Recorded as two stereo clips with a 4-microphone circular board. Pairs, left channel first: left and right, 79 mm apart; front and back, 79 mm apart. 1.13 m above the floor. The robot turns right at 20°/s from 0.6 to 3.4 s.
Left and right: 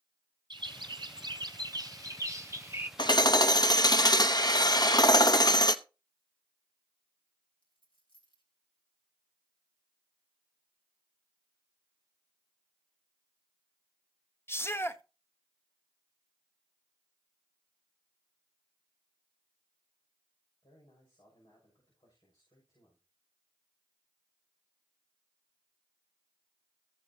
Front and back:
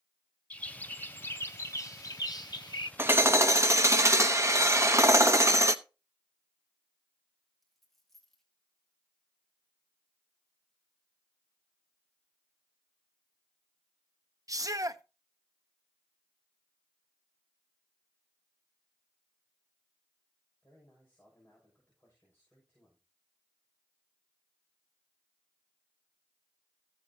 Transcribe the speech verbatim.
Shit! Very nice, sought him out and put the question straight to him.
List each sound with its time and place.
0.5 s a bird: 75° right, 0.8 m; by 2.9 s 30° right, 0.8 m
3.0 s hammering: 120° left, 0.7 m; by 5.8 s 125° left, 0.7 m
7.6 s a dropped coin: 90° left, 3.5 m
14.5 s a shout: 145° left, 0.7 m
20.6 s a man speaking: 65° left, 6.5 m